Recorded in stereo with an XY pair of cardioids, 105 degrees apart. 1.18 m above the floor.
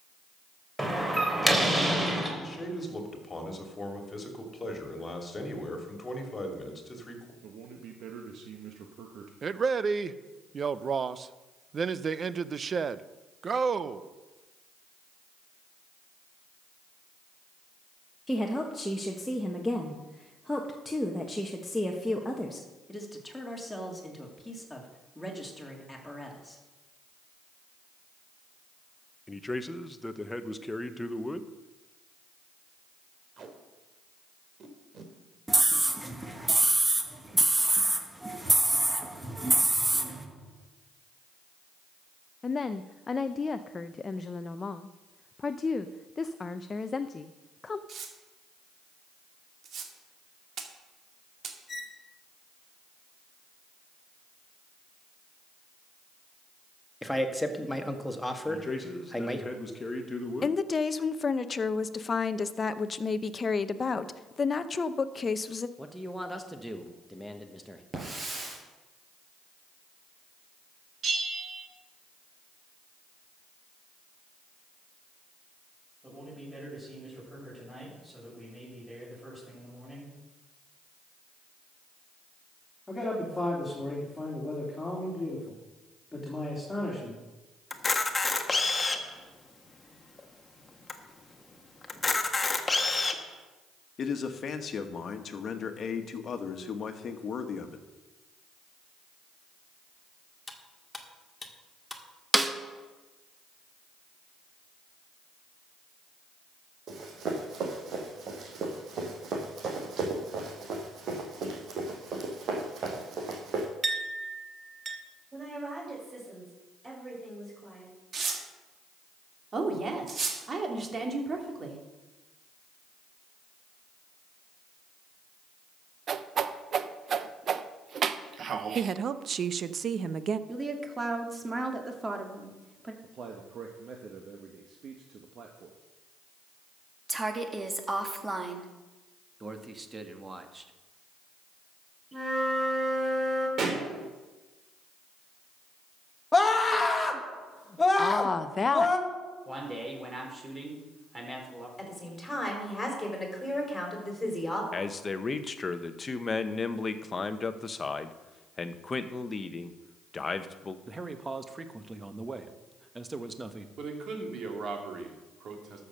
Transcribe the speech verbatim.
Shade is looked upon as a form of physical pleasure and lasts anywhere from twenty-five minutes to three quarters. But won't it be better to see Mister Perkert? Get ready, yelled Ross. Then as they entered the shed, go! He had hoped she should see him again. Hoped, too, that she should see a few others. It is to turn ourselves into a piece of registering apparatus. Any traces that the head was carried to the wood? And then an idea occurred to M. Gillenormand. Pardieu, this armchair is empty. Come. If I accepted my uncle's offer, I might... Head was carried to the wood? In the days when furniture was defined as that which may be carried about, the natural bookcase was a... What do you want us to do? Demanded Mister But won't it be better to see Mister Perkert tonight, so that we may be there the first thing in the morning? I got up at five this morning to find the weather calm and beautiful. But to my astonishment, it is a fancy of mine to render aid to others whom I think worthy of it. Oh, yes. I understand you perfectly. Ow. He had hoped she should see him again. Julia Cloud smiled at the thought of him, but... Apply the correct method of everyday speech to the platform. Target is offline. Dorothy stood and watched. Ah, that... One day, when I'm shooting, I met her. At the same time, he has given a clear account of the physiology. As they reached her, the two men nimbly climbed up the side, and Quentin leading, dived... Harry paused frequently on the way, as there was nothing. But it couldn't be a robbery, protested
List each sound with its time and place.
0.8 s a door slam: 10° right, 3 m
2.4 s a man speaking: 25° left, 3 m
7.4 s a man speaking: 70° right, 1.4 m
9.4 s a man speaking: 40° right, 0.6 m
18.3 s a woman speaking: 10° left, 1.4 m
22.9 s a man speaking: 5° left, 2.5 m
29.3 s a man speaking: 15° left, 0.9 m
33.4 s tape being pulled: 50° right, 2 m
35.5 s a scream: 15° right, 2.0 m
42.4 s a woman speaking: 30° left, 0.6 m
47.9 s tearing paper: 55° right, 2 m
51.7 s a squeak: 30° left, 1.9 m
57.0 s a man speaking: 5° left, 1.6 m
58.5 s a man speaking: 20° left, 1.7 m
60.4 s a woman speaking: 35° left, 0.7 m
65.8 s a man speaking: straight ahead, 1.1 m
67.9 s a hiss: 30° right, 5 m
71.0 s a bell: 55° right, 5 m
76.0 s a man speaking: 5° right, 7 m
82.9 s a man speaking: 15° left, 3 m
87.7 s a camera shutter: 20° left, 1.4 m
94.0 s a man speaking: 50° left, 1.4 m
100.5 s cutlery clinking: 15° left, 1.9 m
102.3 s a snare drum: 10° right, 1.2 m
106.9 s running footsteps: 65° right, 3.5 m
113.8 s a clink: 35° right, 2 m
115.3 s a woman speaking: 35° right, 6 m
118.1 s tearing paper: 50° right, 2.5 m
119.5 s a woman speaking: 35° right, 3 m
126.1 s a whoosh: 50° right, 0.8 m
128.8 s a woman speaking: 50° right, 0.8 m
130.5 s a woman speaking: 20° right, 2 m
133.0 s a man speaking: 50° right, 1.4 m
137.1 s a woman speaking: 20° right, 2 m
139.4 s a man speaking: 20° right, 1.6 m
142.1 s a flute: 30° right, 7 m
143.6 s a pop: 50° right, 4 m
146.3 s a scream: 20° left, 1.9 m
148.0 s a woman speaking: 30° left, 0.8 m
149.4 s a man speaking: 20° right, 4 m
151.8 s a woman speaking: 10° left, 4.5 m
154.7 s a man speaking: 30° left, 1.0 m
160.8 s a man speaking: 20° right, 1.1 m
163.8 s a man speaking: 60° right, 2.5 m